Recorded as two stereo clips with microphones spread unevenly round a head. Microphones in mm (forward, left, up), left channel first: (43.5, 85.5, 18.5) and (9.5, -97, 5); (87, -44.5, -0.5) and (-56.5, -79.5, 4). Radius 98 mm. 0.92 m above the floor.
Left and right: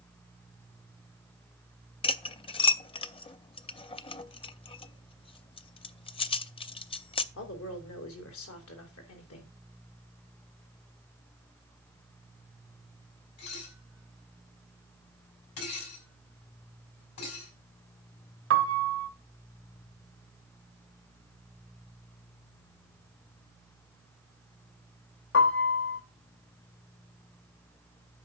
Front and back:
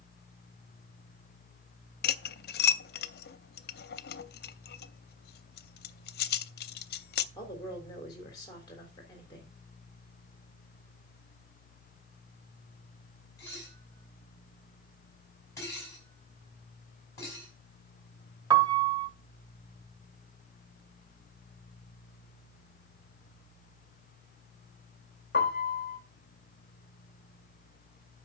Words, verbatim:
All the world knows you are soft enough for anything.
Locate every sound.
2.0 s cutlery clinking: 20° left, 0.6 m
7.3 s a woman speaking: 85° left, 3 m
13.4 s dishes clattering: 90° left, 4.5 m
18.5 s a piano: 110° right, 1.2 m
25.3 s a piano: 55° left, 5 m